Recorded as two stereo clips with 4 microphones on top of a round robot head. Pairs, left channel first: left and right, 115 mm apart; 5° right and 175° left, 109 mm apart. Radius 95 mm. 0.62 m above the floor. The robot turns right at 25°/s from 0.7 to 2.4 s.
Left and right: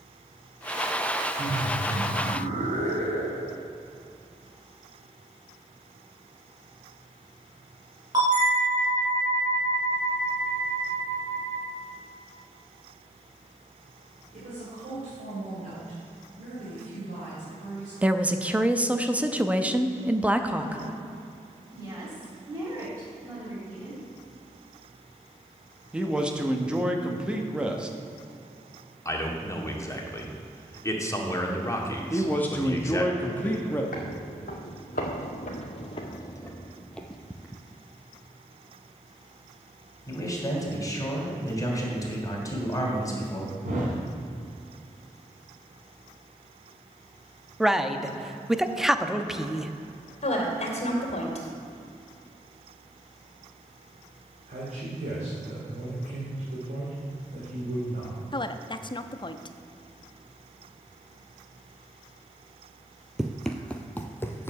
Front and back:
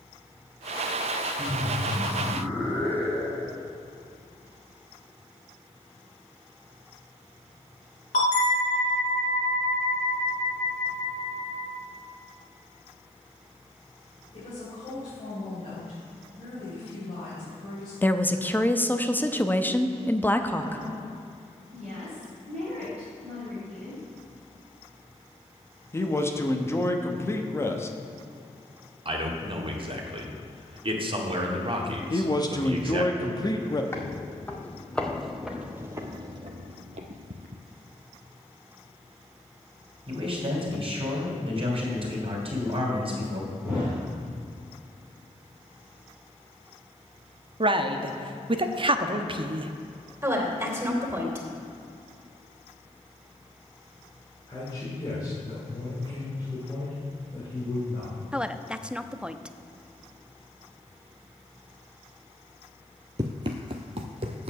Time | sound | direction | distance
1.4 | laughter | 120° right | 2 m
8.1 | a bell | 25° right | 3 m
14.3 | a woman speaking | 65° right | 3.5 m
18.0 | a woman speaking | 35° right | 0.7 m
21.7 | a woman speaking | 155° right | 3.5 m
25.9 | a man speaking | 20° right | 1.1 m
29.1 | a man speaking | 150° left | 1.8 m
32.1 | a man speaking | 20° left | 1.0 m
33.9 | footsteps | 65° left | 1.9 m
40.1 | a man speaking | 145° left | 3 m
43.6 | a thud | 100° right | 3.5 m
47.6 | a man speaking | 175° right | 0.8 m
50.2 | a woman speaking | 110° left | 3 m
54.5 | a man speaking | 65° right | 3 m
58.3 | a woman speaking | 100° left | 0.7 m
63.2 | running footsteps | 175° right | 0.6 m